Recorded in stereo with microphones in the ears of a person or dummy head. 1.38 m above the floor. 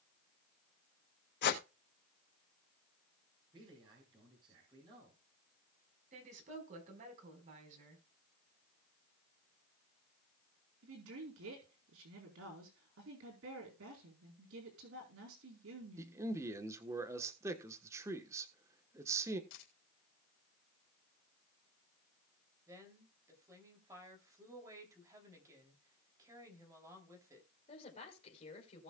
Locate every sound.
1.4 s a whoosh: 60° left (ahead or behind), 3 m
3.5 s a man speaking: 30° right (ahead or behind), 5 m
6.1 s a woman speaking: 45° right (ahead or behind), 5 m
10.8 s a woman speaking: 75° right (ahead or behind), 4.5 m
16.0 s a man speaking: 15° right (ahead or behind), 1.3 m
19.5 s a dropped coin: 70° left (ahead or behind), 4.5 m
22.7 s a woman speaking: 20° right (ahead or behind), 3.5 m
27.7 s a woman speaking: 30° left (ahead or behind), 4 m